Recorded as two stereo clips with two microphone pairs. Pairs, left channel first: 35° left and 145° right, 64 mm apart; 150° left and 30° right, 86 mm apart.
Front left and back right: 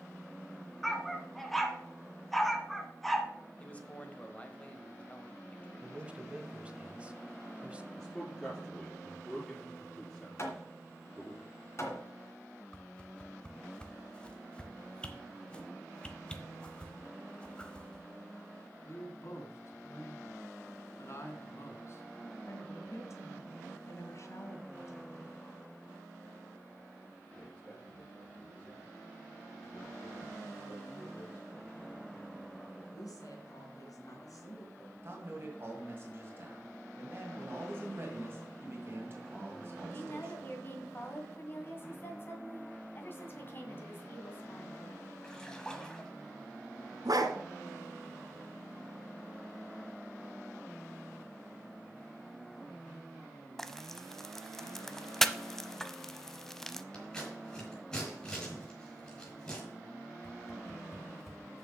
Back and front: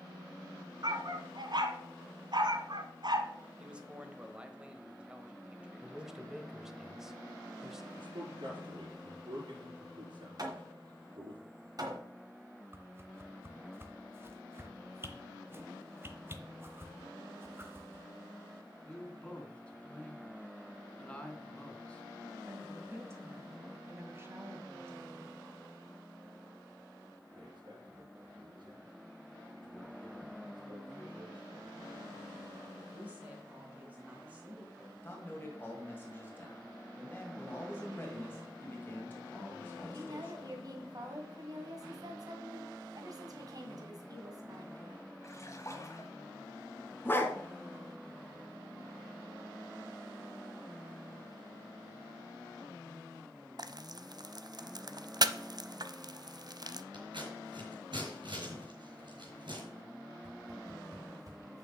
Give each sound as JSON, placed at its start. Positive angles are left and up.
{"t": 0.8, "sound": "a dog barking", "azimuth_deg": -55, "distance_m": 1.1}
{"t": 3.6, "sound": "a man speaking", "azimuth_deg": 20, "distance_m": 1.1}
{"t": 5.8, "sound": "a man speaking", "azimuth_deg": -105, "distance_m": 0.9}
{"t": 7.9, "sound": "a man speaking", "azimuth_deg": -45, "distance_m": 5.0}
{"t": 10.4, "sound": "hammering", "azimuth_deg": -5, "distance_m": 2.5}
{"t": 12.7, "sound": "a whoosh", "azimuth_deg": -25, "distance_m": 1.0}
{"t": 18.9, "sound": "a woman speaking", "azimuth_deg": 75, "distance_m": 2.0}
{"t": 22.5, "sound": "a woman speaking", "azimuth_deg": 20, "distance_m": 2.0}
{"t": 27.3, "sound": "a man speaking", "azimuth_deg": -50, "distance_m": 5.0}
{"t": 32.9, "sound": "a woman speaking", "azimuth_deg": 40, "distance_m": 3.0}
{"t": 35.0, "sound": "a man speaking", "azimuth_deg": -165, "distance_m": 1.9}
{"t": 39.9, "sound": "a woman speaking", "azimuth_deg": -10, "distance_m": 2.0}
{"t": 45.2, "sound": "a splash", "azimuth_deg": 110, "distance_m": 1.4}
{"t": 47.0, "sound": "a dog barking", "azimuth_deg": -150, "distance_m": 1.0}
{"t": 53.6, "sound": "frying", "azimuth_deg": -50, "distance_m": 0.5}
{"t": 56.9, "sound": "scissors", "azimuth_deg": -45, "distance_m": 5.5}
{"t": 60.2, "sound": "a whoosh", "azimuth_deg": -60, "distance_m": 2.5}